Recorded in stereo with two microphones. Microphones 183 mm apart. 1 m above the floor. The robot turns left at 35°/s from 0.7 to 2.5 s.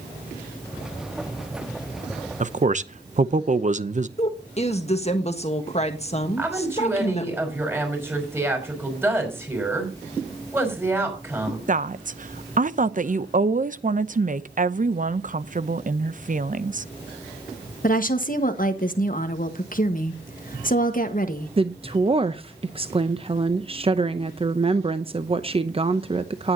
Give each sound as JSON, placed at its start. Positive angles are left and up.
{"t": 2.4, "sound": "a man speaking", "side_deg": -40, "distance_m": 0.7}
{"t": 4.2, "sound": "a woman speaking", "side_deg": 35, "distance_m": 1.3}
{"t": 6.4, "sound": "a woman speaking", "side_deg": -10, "distance_m": 5.5}
{"t": 11.7, "sound": "a woman speaking", "side_deg": -45, "distance_m": 0.7}
{"t": 17.8, "sound": "a woman speaking", "side_deg": 50, "distance_m": 1.3}
{"t": 21.6, "sound": "a woman speaking", "side_deg": -30, "distance_m": 0.7}